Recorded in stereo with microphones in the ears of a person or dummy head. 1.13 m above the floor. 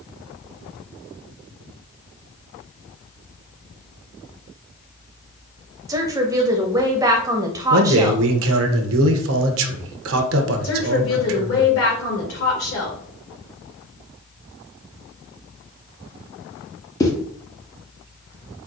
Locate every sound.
5.9 s a woman speaking: 15° right (ahead or behind), 0.6 m
7.7 s a man speaking: 75° right (ahead or behind), 0.7 m
10.6 s a woman speaking: 70° left (ahead or behind), 1.5 m
17.0 s a zipper: 20° left (ahead or behind), 0.7 m